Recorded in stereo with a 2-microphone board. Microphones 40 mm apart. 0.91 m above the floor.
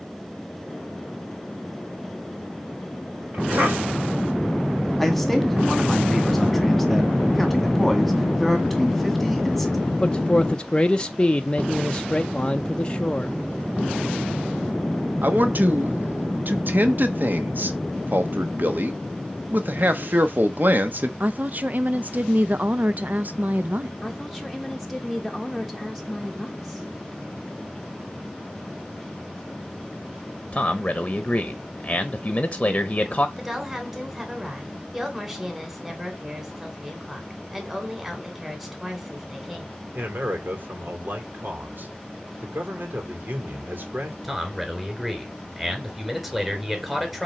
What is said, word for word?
I have stated in one of my papers on tramps that, counting the boys, there are between fifty and sixty. Puts forth its greatest speed, making it a straight line for the shore. I want to, to tend to things, faltered Billy, with a half-fearful glance at... I thought your eminence did me the honor to ask my advice. I thought your eminence did me the honor to ask my advice. Tom readily agreed, and a few minutes later he had caught... The Dullhamptons have arrived. The old Marchioness never appears till three o'clock, and only out in the carriage twice since they came. In America, from a light cause, the government of the Union has granted... Tom readily agreed, and a few minutes later he had caught a try...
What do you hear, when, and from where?
3.3 s a cough: 55° right (ahead or behind), 4 m
5.0 s a man speaking: centre (ahead or behind), 2 m
9.9 s a man speaking: 20° left (ahead or behind), 0.5 m
15.2 s a man speaking: 50° right (ahead or behind), 1.2 m
21.2 s a woman speaking: 50° right (ahead or behind), 0.5 m
24.0 s a woman speaking: 5° right (ahead or behind), 1.3 m
30.5 s a man speaking: 30° left (ahead or behind), 1.1 m
33.4 s a woman speaking: 10° right (ahead or behind), 3.5 m
39.9 s a man speaking: 55° right (ahead or behind), 2.5 m
44.2 s a man speaking: 5° right (ahead or behind), 3.5 m